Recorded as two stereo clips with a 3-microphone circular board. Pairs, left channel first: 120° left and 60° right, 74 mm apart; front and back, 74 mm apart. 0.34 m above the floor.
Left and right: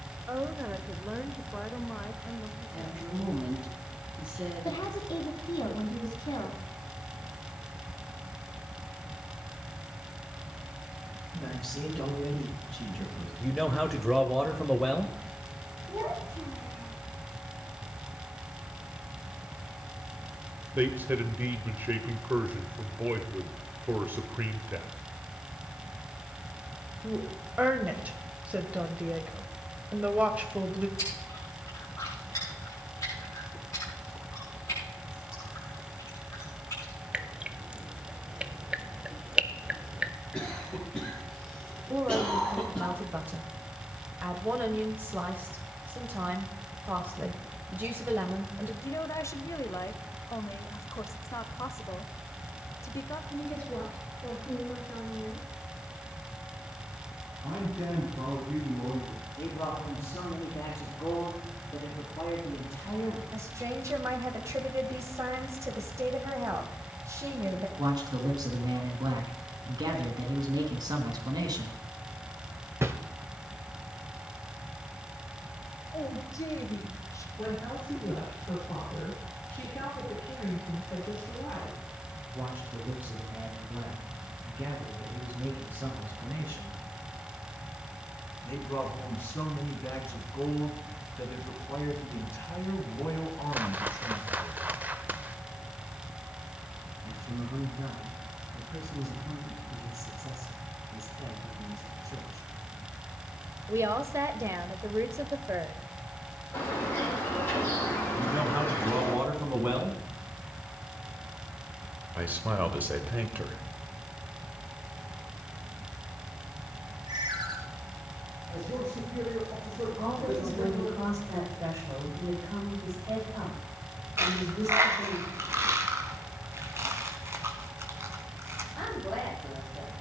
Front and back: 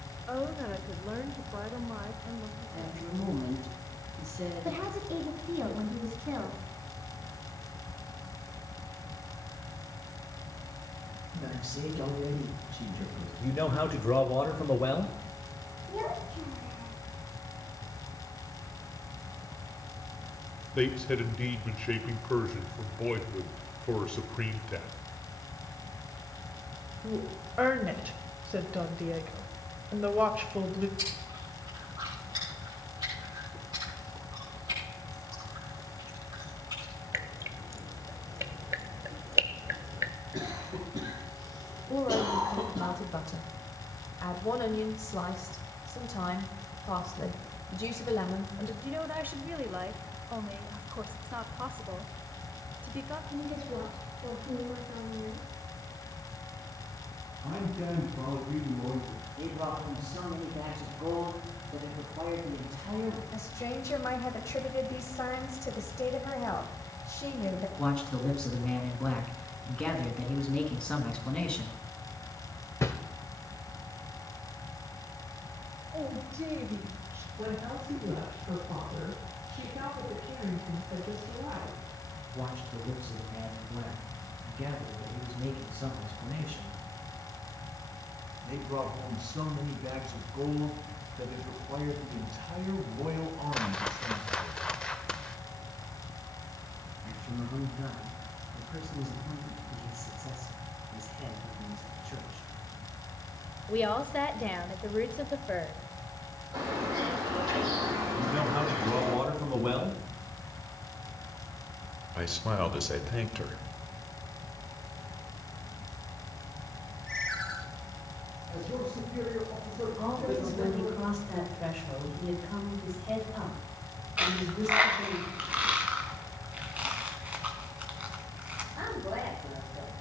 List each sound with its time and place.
0.3 s a woman speaking: 85° right, 1.3 m; by 3.1 s 140° left, 1.4 m
2.7 s a woman speaking: 135° right, 3.5 m
4.7 s a woman speaking: 130° left, 3.5 m
11.3 s a man speaking: 155° right, 9.5 m
13.4 s a man speaking: 30° left, 1.1 m
15.9 s a child speaking: 110° right, 5.5 m
20.8 s a man speaking: 65° right, 1.4 m
27.0 s a woman speaking: 120° right, 1.6 m
31.0 s chewing: 165° left, 7.5 m
37.1 s dripping: 135° right, 0.7 m
40.3 s a cough: 165° right, 7.5 m
41.9 s a woman speaking: 5° right, 1.8 m
48.8 s a woman speaking: 130° left, 1.2 m
53.3 s a woman speaking: 170° right, 6.5 m
57.4 s a man speaking: 125° right, 8 m
59.4 s a man speaking: 170° left, 7.5 m
63.3 s a woman speaking: 30° right, 1.9 m
67.8 s a man speaking: 80° right, 3.5 m
72.8 s a whoosh: 25° right, 1.2 m
75.9 s a woman speaking: 140° left, 1.8 m
77.4 s a woman speaking: 170° right, 8 m
82.3 s a man speaking: 125° right, 7 m
88.5 s a man speaking: straight behind, 4 m
93.5 s a whoosh: 65° right, 0.6 m
97.0 s a man speaking: 95° right, 4 m
103.7 s a woman speaking: 60° right, 1.0 m
106.5 s a bird: straight behind, 8 m
108.2 s a man speaking: 120° right, 3.5 m
112.2 s a man speaking: 105° right, 1.5 m
117.1 s a ringtone: 80° right, 3 m
118.5 s a man speaking: 110° right, 9 m
120.0 s a woman speaking: 100° right, 10 m
124.2 s a dropped coin: 110° right, 1.8 m
128.8 s a woman speaking: 140° right, 9.5 m